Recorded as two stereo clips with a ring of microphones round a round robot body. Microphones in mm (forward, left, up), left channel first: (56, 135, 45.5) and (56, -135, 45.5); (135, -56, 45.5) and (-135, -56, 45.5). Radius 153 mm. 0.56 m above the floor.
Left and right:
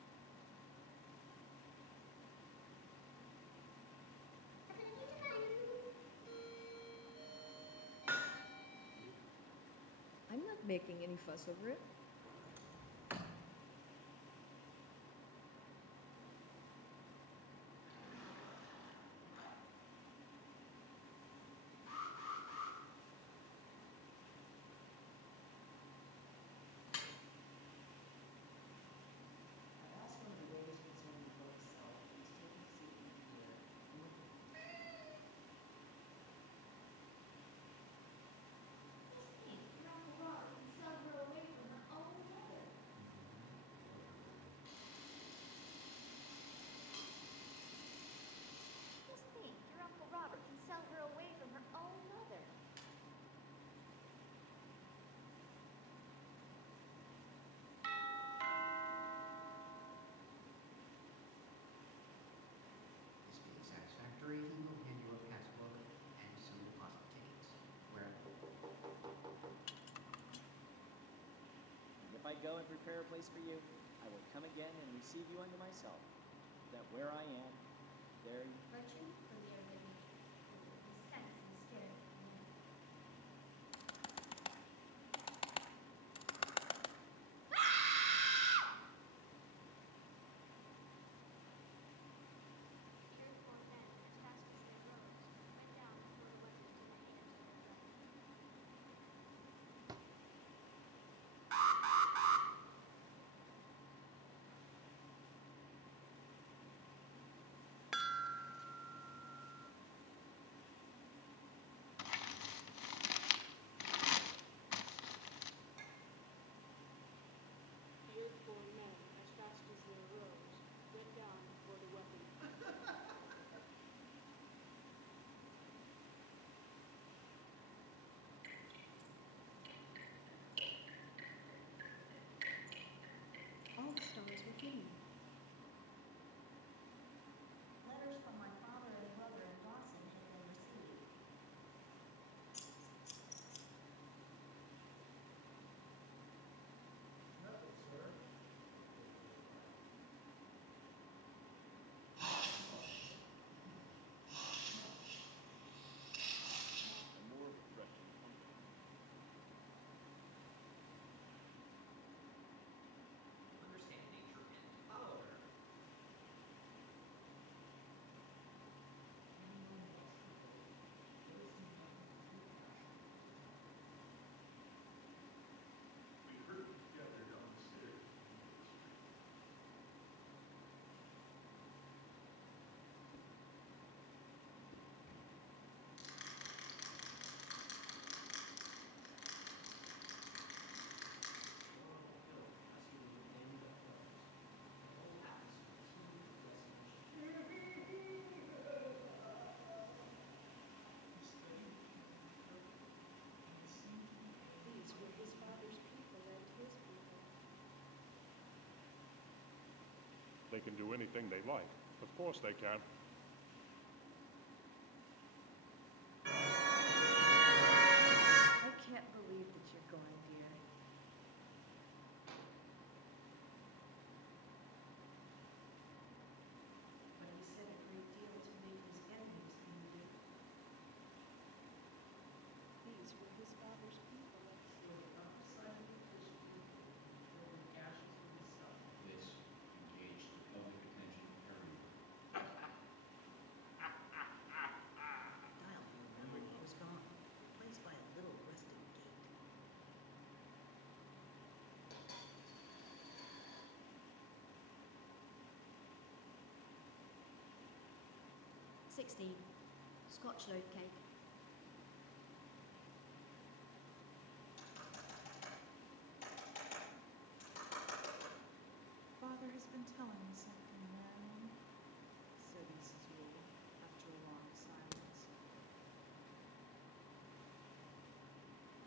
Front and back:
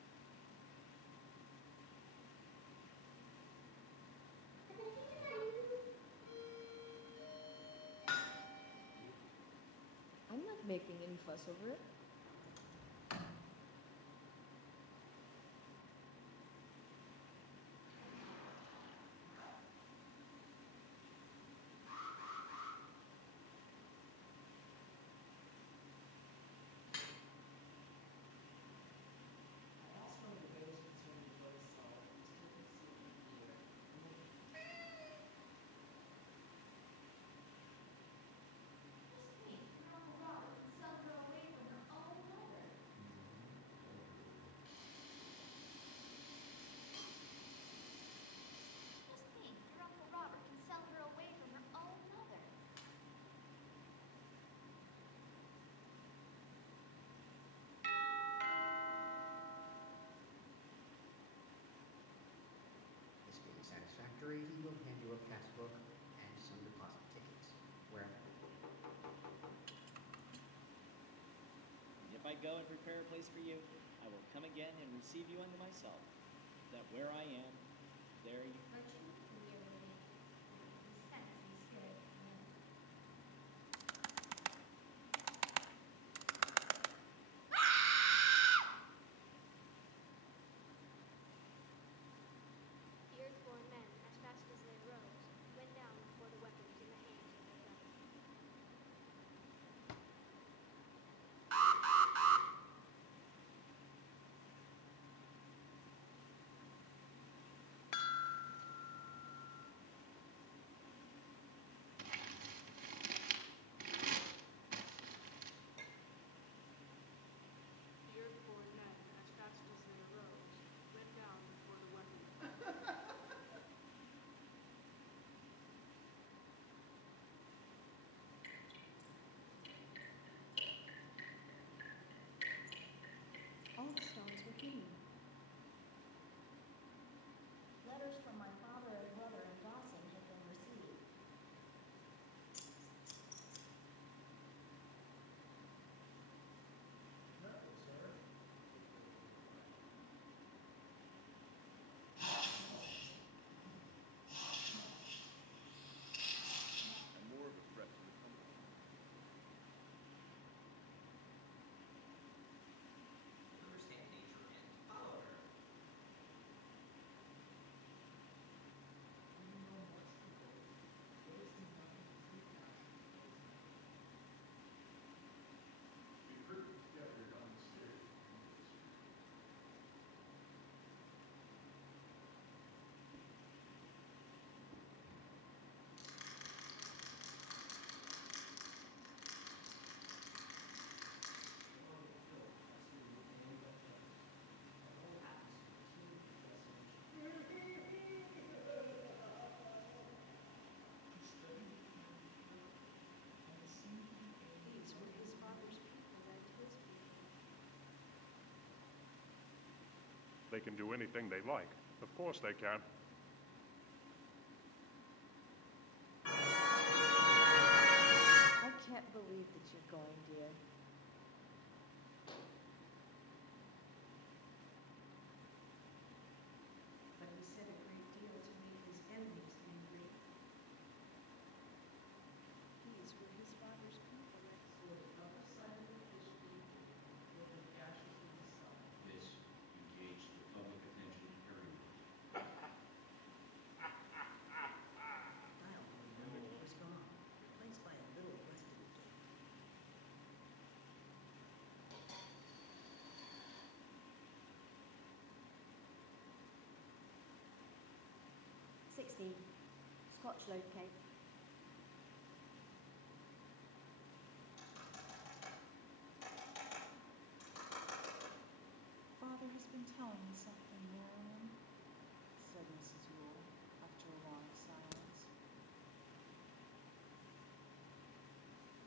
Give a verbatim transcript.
I'm not making any fuss over it. Satisfactory, he will hand you a passbook and some deposit tickets. Where? And if I go and prepare a place for you, I will come again and receive you unto myself, that where I am, there you... Virtue, familiar with nature, will be sense and spirit of men. The earthborn men, as fast as they rose, went down before the weapons in the hands of the dead. The earthborn men, as fast as they rose, went down before the weapons. All the stars were green. Letters from my father and brother in Dawson have been received. Nothing, sir. A more pressing country. To understand nature and to follow her. Do you know much of both? There seems nothing to speak rationally. We herded together down the stairs of the university. Along the hill, I see the end of heaven. The whole atmosphere seems to feel sunshine. The steady hand of purple, and the seem to be aimed. These were his father's people and his people. They can do anything they like. Of course they can. I can't believe that you're going, dear. But he said a great deal to make his enemies angry. These were his father's people. So the other side of the Fish people have been ashes in the sun. This engaged the public attention of everyone. Dial your memory is gone, replaced by a little resting gate. Sixteen. Scotch load cake. Father has been telling me something, Marion, said Missus Rule after a long silence.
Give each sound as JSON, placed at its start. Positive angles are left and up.
{"t": 4.7, "sound": "singing", "azimuth_deg": 75, "distance_m": 2.5}
{"t": 6.2, "sound": "a doorbell", "azimuth_deg": 30, "distance_m": 9.0}
{"t": 8.1, "sound": "hammering", "azimuth_deg": -10, "distance_m": 2.0}
{"t": 10.3, "sound": "a woman speaking", "azimuth_deg": 60, "distance_m": 0.7}
{"t": 12.2, "sound": "a sliding door", "azimuth_deg": -10, "distance_m": 2.5}
{"t": 17.8, "sound": "a splash", "azimuth_deg": 10, "distance_m": 7.5}
{"t": 19.2, "sound": "a zipper", "azimuth_deg": 80, "distance_m": 4.5}
{"t": 21.9, "sound": "an alarm", "azimuth_deg": 50, "distance_m": 8.5}
{"t": 26.9, "sound": "dripping", "azimuth_deg": 55, "distance_m": 3.0}
{"t": 29.8, "sound": "a woman speaking", "azimuth_deg": 10, "distance_m": 6.5}
{"t": 34.3, "sound": "a cat meowing", "azimuth_deg": -90, "distance_m": 3.5}
{"t": 39.1, "sound": "a woman speaking", "azimuth_deg": 20, "distance_m": 9.0}
{"t": 43.0, "sound": "a man speaking", "azimuth_deg": -120, "distance_m": 5.0}
{"t": 44.6, "sound": "a camera shutter", "azimuth_deg": 65, "distance_m": 8.5}
{"t": 49.1, "sound": "a woman speaking", "azimuth_deg": -10, "distance_m": 2.0}
{"t": 52.8, "sound": "a ringtone", "azimuth_deg": -30, "distance_m": 5.5}
{"t": 57.8, "sound": "a doorbell", "azimuth_deg": -120, "distance_m": 4.5}
{"t": 63.3, "sound": "a man speaking", "azimuth_deg": -80, "distance_m": 3.0}
{"t": 68.2, "sound": "knocking", "azimuth_deg": -15, "distance_m": 2.0}
{"t": 69.7, "sound": "a rattle", "azimuth_deg": 115, "distance_m": 0.6}
{"t": 72.0, "sound": "a man speaking", "azimuth_deg": -155, "distance_m": 1.1}
{"t": 78.7, "sound": "a woman speaking", "azimuth_deg": 40, "distance_m": 4.0}
{"t": 83.7, "sound": "typing on a keyboard", "azimuth_deg": 160, "distance_m": 0.6}
{"t": 87.5, "sound": "a scream", "azimuth_deg": -140, "distance_m": 1.8}
{"t": 93.1, "sound": "a woman speaking", "azimuth_deg": -90, "distance_m": 2.0}
{"t": 99.9, "sound": "a drawer", "azimuth_deg": -15, "distance_m": 0.7}
{"t": 101.5, "sound": "an alarm", "azimuth_deg": -140, "distance_m": 2.0}
{"t": 107.9, "sound": "a chime", "azimuth_deg": 0, "distance_m": 0.8}
{"t": 112.0, "sound": "crumpling", "azimuth_deg": 115, "distance_m": 0.7}
{"t": 115.8, "sound": "a clink", "azimuth_deg": -115, "distance_m": 2.5}
{"t": 118.1, "sound": "a woman speaking", "azimuth_deg": -20, "distance_m": 2.0}
{"t": 122.4, "sound": "laughter", "azimuth_deg": -95, "distance_m": 1.9}
{"t": 128.4, "sound": "dripping", "azimuth_deg": -65, "distance_m": 8.0}
{"t": 133.8, "sound": "a woman speaking", "azimuth_deg": 60, "distance_m": 1.5}
{"t": 137.8, "sound": "a woman speaking", "azimuth_deg": -75, "distance_m": 3.5}
{"t": 142.5, "sound": "scissors", "azimuth_deg": 25, "distance_m": 3.0}
{"t": 147.4, "sound": "a man speaking", "azimuth_deg": -55, "distance_m": 8.5}
{"t": 152.2, "sound": "breathing", "azimuth_deg": -60, "distance_m": 9.5}
{"t": 157.1, "sound": "a man speaking", "azimuth_deg": -145, "distance_m": 0.9}
{"t": 163.5, "sound": "a man speaking", "azimuth_deg": -50, "distance_m": 8.5}
{"t": 169.3, "sound": "a man speaking", "azimuth_deg": -50, "distance_m": 5.0}
{"t": 176.3, "sound": "a man speaking", "azimuth_deg": 50, "distance_m": 7.5}
{"t": 183.1, "sound": "a whoosh", "azimuth_deg": 125, "distance_m": 1.3}
{"t": 185.0, "sound": "ticking", "azimuth_deg": 40, "distance_m": 4.5}
{"t": 191.7, "sound": "a man speaking", "azimuth_deg": 45, "distance_m": 8.5}
{"t": 197.1, "sound": "laughter", "azimuth_deg": -50, "distance_m": 6.5}
{"t": 201.1, "sound": "a woman speaking", "azimuth_deg": -115, "distance_m": 5.5}
{"t": 204.6, "sound": "a woman speaking", "azimuth_deg": -30, "distance_m": 2.5}
{"t": 210.5, "sound": "a man speaking", "azimuth_deg": -95, "distance_m": 0.6}
{"t": 216.2, "sound": "a car horn", "azimuth_deg": -35, "distance_m": 4.0}
{"t": 218.6, "sound": "a woman speaking", "azimuth_deg": -70, "distance_m": 1.5}
{"t": 222.3, "sound": "an explosion", "azimuth_deg": -75, "distance_m": 1.9}
{"t": 227.2, "sound": "a woman speaking", "azimuth_deg": -55, "distance_m": 5.5}
{"t": 232.8, "sound": "a woman speaking", "azimuth_deg": -35, "distance_m": 1.4}
{"t": 234.7, "sound": "a woman speaking", "azimuth_deg": 50, "distance_m": 8.5}
{"t": 239.0, "sound": "a man speaking", "azimuth_deg": 30, "distance_m": 9.0}
{"t": 242.3, "sound": "laughter", "azimuth_deg": 75, "distance_m": 2.5}
{"t": 245.6, "sound": "a man speaking", "azimuth_deg": 50, "distance_m": 2.5}
{"t": 251.9, "sound": "a dropped coin", "azimuth_deg": 35, "distance_m": 8.5}
{"t": 258.9, "sound": "a woman speaking", "azimuth_deg": 100, "distance_m": 1.1}
{"t": 264.6, "sound": "typing on a keyboard", "azimuth_deg": 30, "distance_m": 10.0}
{"t": 269.2, "sound": "a woman speaking", "azimuth_deg": -120, "distance_m": 1.5}
{"t": 274.9, "sound": "a crack", "azimuth_deg": 50, "distance_m": 1.2}